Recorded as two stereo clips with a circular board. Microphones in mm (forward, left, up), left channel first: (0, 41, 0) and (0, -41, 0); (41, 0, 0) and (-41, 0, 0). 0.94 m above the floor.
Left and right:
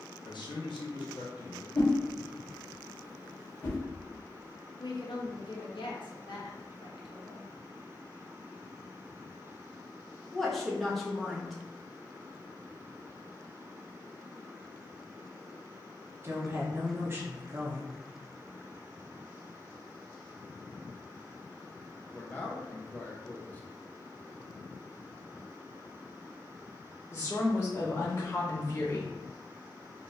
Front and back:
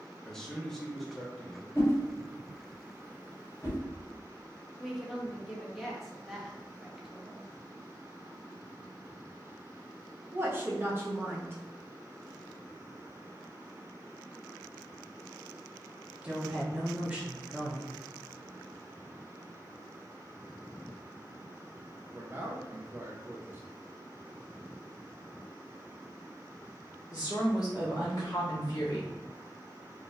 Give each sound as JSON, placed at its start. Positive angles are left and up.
{"t": 0.2, "sound": "a man speaking", "azimuth_deg": 80, "distance_m": 0.7}
{"t": 1.8, "sound": "a whoosh", "azimuth_deg": 60, "distance_m": 1.7}
{"t": 4.8, "sound": "a woman speaking", "azimuth_deg": 90, "distance_m": 1.0}
{"t": 10.3, "sound": "a woman speaking", "azimuth_deg": 175, "distance_m": 0.9}
{"t": 16.2, "sound": "a woman speaking", "azimuth_deg": -120, "distance_m": 0.9}
{"t": 22.1, "sound": "a man speaking", "azimuth_deg": 145, "distance_m": 0.8}
{"t": 27.1, "sound": "a woman speaking", "azimuth_deg": 40, "distance_m": 1.8}